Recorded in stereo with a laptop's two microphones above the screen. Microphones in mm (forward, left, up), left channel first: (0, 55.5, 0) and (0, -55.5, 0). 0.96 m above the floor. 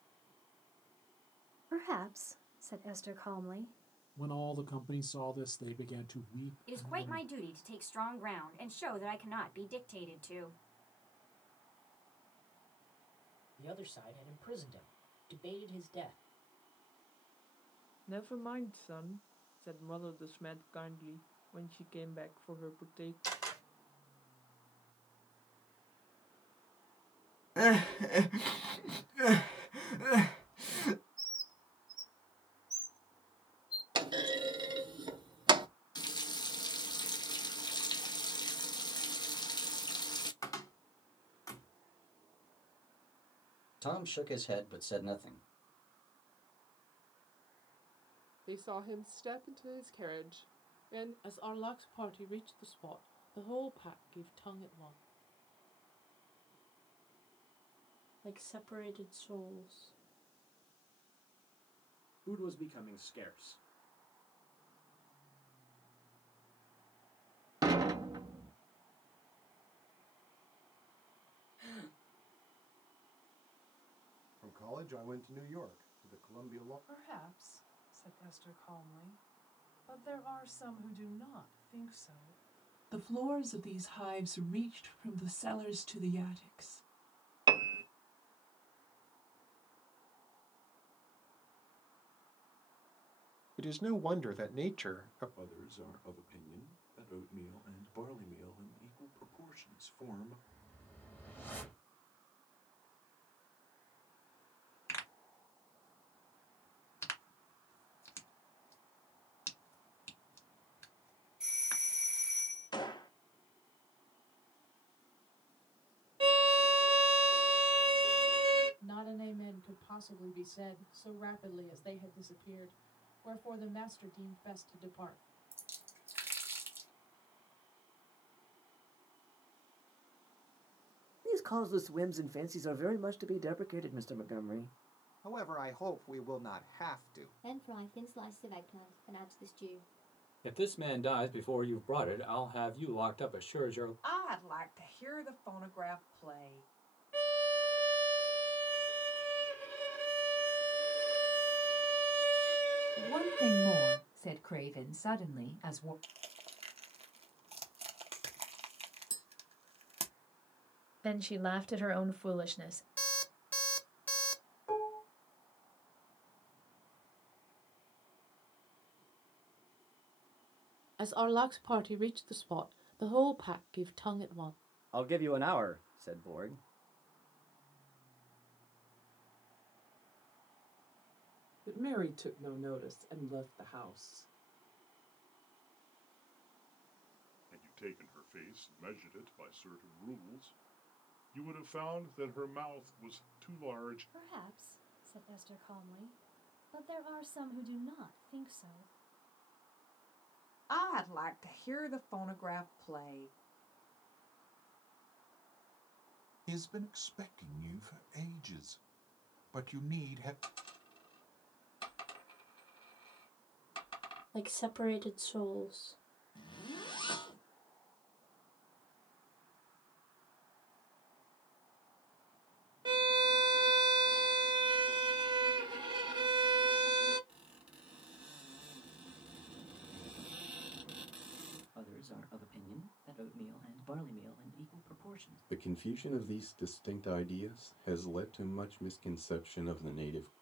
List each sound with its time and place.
1.7 s a woman speaking: 25° right (ahead or behind), 0.6 m
4.2 s a man speaking: 45° left (ahead or behind), 0.6 m
6.7 s a woman speaking: 20° left (ahead or behind), 2 m
13.6 s a man speaking: 45° left (ahead or behind), 2 m
18.1 s a woman speaking: 15° left (ahead or behind), 0.8 m
23.2 s a camera shutter: 35° left (ahead or behind), 2 m
27.6 s crying: 5° left (ahead or behind), 1.7 m
31.2 s a bird: 40° left (ahead or behind), 2 m
34.0 s a clunk: 45° right (ahead or behind), 0.6 m
36.0 s a running tap: 45° left (ahead or behind), 0.6 m
40.4 s a cupboard door: 30° left (ahead or behind), 0.7 m
43.8 s a man speaking: 45° left (ahead or behind), 1.7 m
48.5 s a woman speaking: 45° right (ahead or behind), 0.6 m
51.2 s a woman speaking: 55° left (ahead or behind), 0.7 m
58.2 s a woman speaking: 5° left (ahead or behind), 0.9 m
62.3 s a man speaking: 55° left (ahead or behind), 2 m
67.6 s dishes clattering: 35° right (ahead or behind), 0.6 m
71.6 s a gasp: 25° left (ahead or behind), 2.5 m
74.4 s a man speaking: 25° right (ahead or behind), 1.0 m
76.9 s a woman speaking: 25° left (ahead or behind), 2.5 m
82.9 s a woman speaking: 5° left (ahead or behind), 1.3 m
87.5 s a piano: 40° right (ahead or behind), 0.6 m
93.6 s a man speaking: 5° left (ahead or behind), 0.6 m
95.4 s a man speaking: 30° left (ahead or behind), 2 m
100.5 s a whoosh: 20° left (ahead or behind), 1.9 m
104.9 s a pop: 25° left (ahead or behind), 1.9 m
111.4 s a doorbell: 5° right (ahead or behind), 1.6 m
112.7 s a gunshot: 45° left (ahead or behind), 0.5 m
116.2 s a violin: 60° right (ahead or behind), 0.9 m
118.8 s a woman speaking: 45° left (ahead or behind), 2.5 m
125.5 s a splash: 20° right (ahead or behind), 0.5 m
131.2 s a man speaking: 30° right (ahead or behind), 0.6 m
135.2 s a man speaking: 35° left (ahead or behind), 0.6 m
137.4 s a woman speaking: 55° left (ahead or behind), 1.7 m
140.4 s a man speaking: 65° left (ahead or behind), 0.8 m
144.0 s a woman speaking: 25° left (ahead or behind), 2.5 m
147.1 s a violin: 20° left (ahead or behind), 1.6 m
153.0 s a woman speaking: 35° left (ahead or behind), 0.9 m
156.0 s crushing: 75° right (ahead or behind), 0.6 m
159.1 s tapping: 40° left (ahead or behind), 0.7 m
161.0 s a woman speaking: 10° right (ahead or behind), 1.1 m
163.0 s an alarm clock: 15° left (ahead or behind), 0.7 m
164.7 s dishes clattering: 25° left (ahead or behind), 2.0 m
171.0 s a woman speaking: 45° right (ahead or behind), 0.7 m
174.9 s a man speaking: 25° right (ahead or behind), 0.5 m
181.7 s a woman speaking: 35° right (ahead or behind), 1.2 m
187.5 s a man speaking: 10° right (ahead or behind), 0.7 m
194.1 s a woman speaking: 50° right (ahead or behind), 0.8 m
200.7 s a woman speaking: 30° left (ahead or behind), 0.9 m
206.5 s a man speaking: 35° right (ahead or behind), 0.9 m
210.4 s a dropped coin: 50° left (ahead or behind), 2.0 m
214.3 s a woman speaking: 45° left (ahead or behind), 2 m
216.3 s a zipper: 45° left (ahead or behind), 0.5 m
222.8 s a violin: 45° right (ahead or behind), 0.7 m
227.3 s a squeak: 10° right (ahead or behind), 0.9 m
231.8 s a man speaking: 10° left (ahead or behind), 1.1 m
235.5 s a man speaking: 70° left (ahead or behind), 1.0 m